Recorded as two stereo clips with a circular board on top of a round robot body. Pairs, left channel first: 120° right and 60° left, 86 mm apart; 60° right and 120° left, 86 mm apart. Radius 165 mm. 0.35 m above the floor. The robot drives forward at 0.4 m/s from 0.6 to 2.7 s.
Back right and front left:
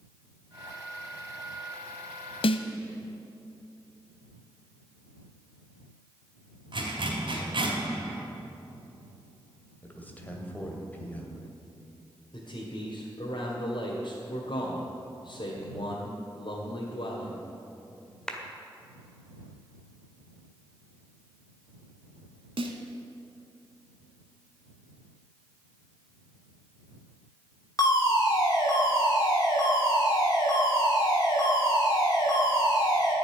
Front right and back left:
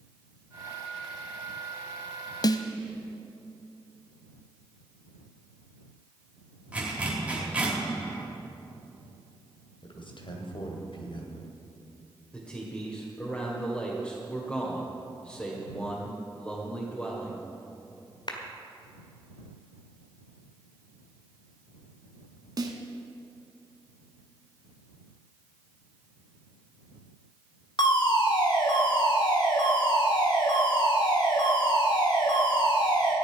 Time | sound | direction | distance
2.4 | a snare drum | 105° right | 0.7 m
6.7 | a zipper | 45° left | 4 m
9.8 | a man speaking | 50° right | 2.5 m
12.3 | a man speaking | 135° right | 2 m
18.3 | a clap | 40° right | 1.9 m
22.6 | a snare drum | 75° left | 1.3 m
27.8 | a fire alarm | 80° right | 4 m